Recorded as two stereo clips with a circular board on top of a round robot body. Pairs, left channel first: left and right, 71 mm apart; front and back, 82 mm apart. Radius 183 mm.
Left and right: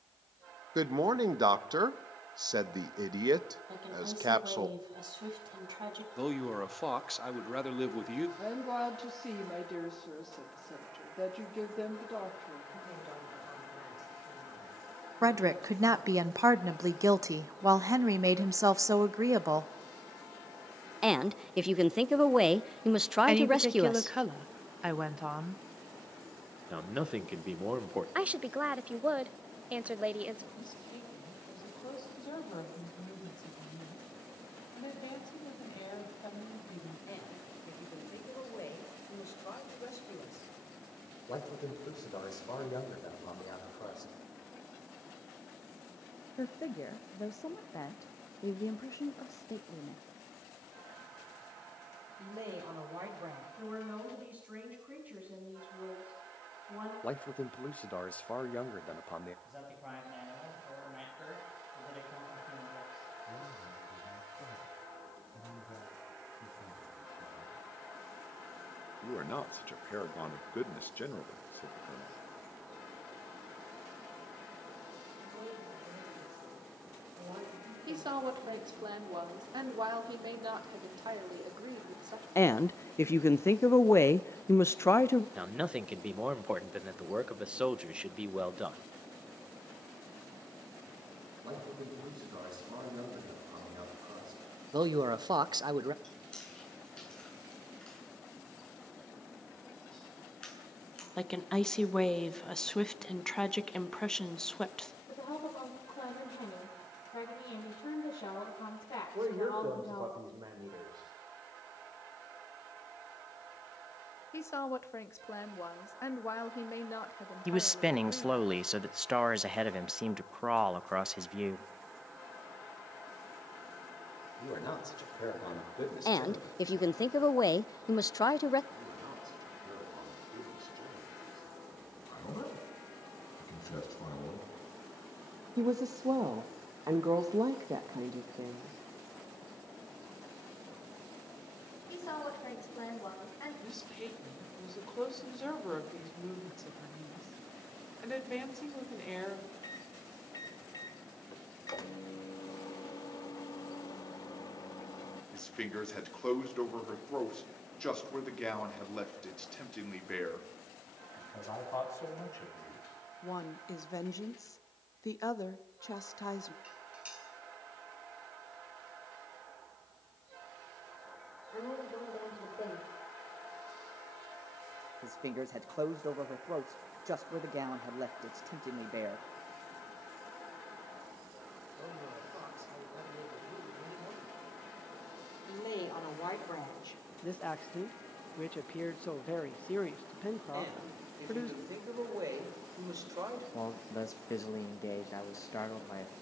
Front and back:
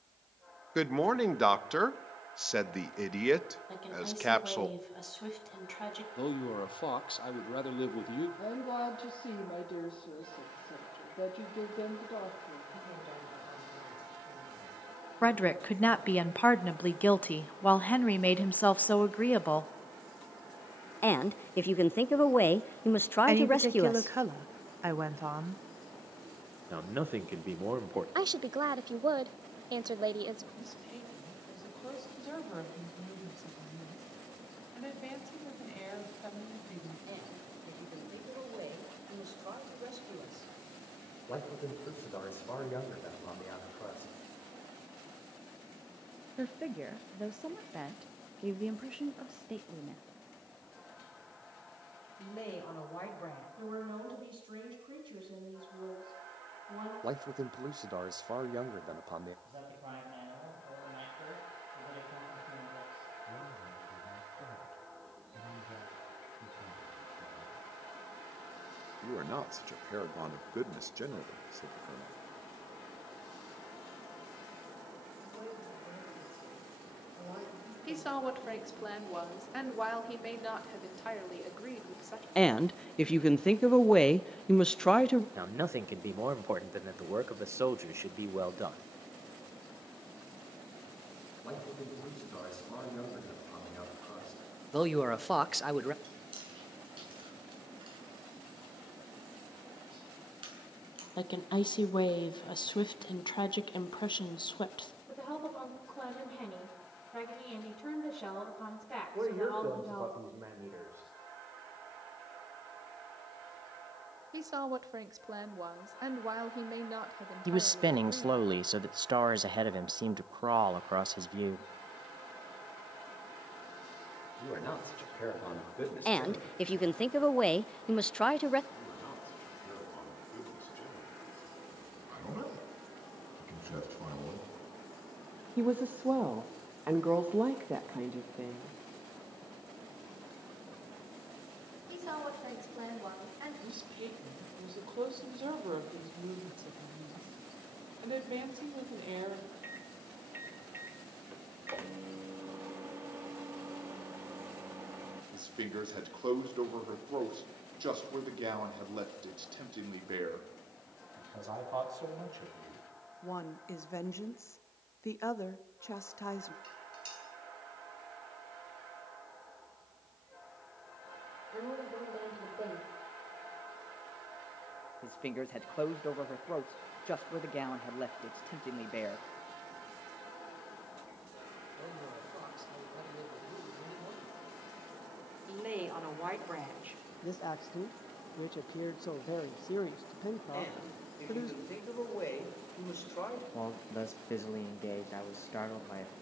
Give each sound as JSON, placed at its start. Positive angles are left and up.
{"t": 0.8, "sound": "a man speaking", "azimuth_deg": -95, "distance_m": 0.8}
{"t": 3.7, "sound": "a woman speaking", "azimuth_deg": -90, "distance_m": 5.0}
{"t": 6.2, "sound": "a man speaking", "azimuth_deg": 0, "distance_m": 1.1}
{"t": 8.4, "sound": "a woman speaking", "azimuth_deg": 5, "distance_m": 2.0}
{"t": 12.7, "sound": "a woman speaking", "azimuth_deg": -175, "distance_m": 5.0}
{"t": 15.2, "sound": "a woman speaking", "azimuth_deg": -65, "distance_m": 1.0}
{"t": 21.0, "sound": "a woman speaking", "azimuth_deg": -15, "distance_m": 0.7}
{"t": 23.3, "sound": "a woman speaking", "azimuth_deg": -160, "distance_m": 0.9}
{"t": 26.7, "sound": "a man speaking", "azimuth_deg": -150, "distance_m": 1.1}
{"t": 28.1, "sound": "a woman speaking", "azimuth_deg": -160, "distance_m": 0.5}
{"t": 30.5, "sound": "a woman speaking", "azimuth_deg": 90, "distance_m": 5.0}
{"t": 37.1, "sound": "a woman speaking", "azimuth_deg": 135, "distance_m": 4.5}
{"t": 41.3, "sound": "a man speaking", "azimuth_deg": 65, "distance_m": 4.5}
{"t": 46.4, "sound": "a woman speaking", "azimuth_deg": 100, "distance_m": 0.8}
{"t": 52.2, "sound": "a woman speaking", "azimuth_deg": -65, "distance_m": 3.5}
{"t": 53.6, "sound": "a woman speaking", "azimuth_deg": -160, "distance_m": 7.0}
{"t": 57.0, "sound": "a man speaking", "azimuth_deg": 155, "distance_m": 0.8}
{"t": 59.5, "sound": "a man speaking", "azimuth_deg": -175, "distance_m": 5.0}
{"t": 63.2, "sound": "a man speaking", "azimuth_deg": 90, "distance_m": 6.0}
{"t": 69.0, "sound": "a man speaking", "azimuth_deg": 145, "distance_m": 1.3}
{"t": 75.2, "sound": "a woman speaking", "azimuth_deg": -115, "distance_m": 5.0}
{"t": 77.9, "sound": "a woman speaking", "azimuth_deg": -90, "distance_m": 2.5}
{"t": 82.3, "sound": "a woman speaking", "azimuth_deg": 75, "distance_m": 0.7}
{"t": 85.3, "sound": "a man speaking", "azimuth_deg": -155, "distance_m": 1.0}
{"t": 91.4, "sound": "a man speaking", "azimuth_deg": -80, "distance_m": 8.0}
{"t": 94.7, "sound": "a man speaking", "azimuth_deg": -90, "distance_m": 0.8}
{"t": 96.0, "sound": "chewing", "azimuth_deg": 170, "distance_m": 8.0}
{"t": 101.2, "sound": "a woman speaking", "azimuth_deg": 10, "distance_m": 1.3}
{"t": 105.1, "sound": "a woman speaking", "azimuth_deg": 90, "distance_m": 6.0}
{"t": 109.1, "sound": "a man speaking", "azimuth_deg": -120, "distance_m": 3.0}
{"t": 114.3, "sound": "a woman speaking", "azimuth_deg": 140, "distance_m": 1.2}
{"t": 117.5, "sound": "a man speaking", "azimuth_deg": -170, "distance_m": 0.6}
{"t": 124.4, "sound": "a man speaking", "azimuth_deg": 70, "distance_m": 5.0}
{"t": 126.0, "sound": "a woman speaking", "azimuth_deg": 75, "distance_m": 0.5}
{"t": 128.7, "sound": "a man speaking", "azimuth_deg": -70, "distance_m": 6.0}
{"t": 132.1, "sound": "a man speaking", "azimuth_deg": 120, "distance_m": 9.0}
{"t": 135.6, "sound": "a woman speaking", "azimuth_deg": -110, "distance_m": 1.3}
{"t": 141.9, "sound": "a woman speaking", "azimuth_deg": 135, "distance_m": 8.0}
{"t": 143.6, "sound": "a woman speaking", "azimuth_deg": 175, "distance_m": 2.5}
{"t": 149.6, "sound": "a microwave", "azimuth_deg": 120, "distance_m": 1.6}
{"t": 155.3, "sound": "a man speaking", "azimuth_deg": 170, "distance_m": 3.0}
{"t": 161.2, "sound": "a man speaking", "azimuth_deg": 135, "distance_m": 6.5}
{"t": 163.2, "sound": "a woman speaking", "azimuth_deg": 55, "distance_m": 1.1}
{"t": 166.6, "sound": "dishes clattering", "azimuth_deg": -165, "distance_m": 8.0}
{"t": 171.5, "sound": "a woman speaking", "azimuth_deg": 140, "distance_m": 5.0}
{"t": 175.0, "sound": "a man speaking", "azimuth_deg": -70, "distance_m": 0.8}
{"t": 181.8, "sound": "a man speaking", "azimuth_deg": -145, "distance_m": 4.0}
{"t": 185.5, "sound": "a woman speaking", "azimuth_deg": 110, "distance_m": 3.0}
{"t": 187.2, "sound": "a man speaking", "azimuth_deg": 20, "distance_m": 0.8}
{"t": 190.5, "sound": "a woman speaking", "azimuth_deg": -55, "distance_m": 4.5}
{"t": 193.5, "sound": "a man speaking", "azimuth_deg": 55, "distance_m": 1.1}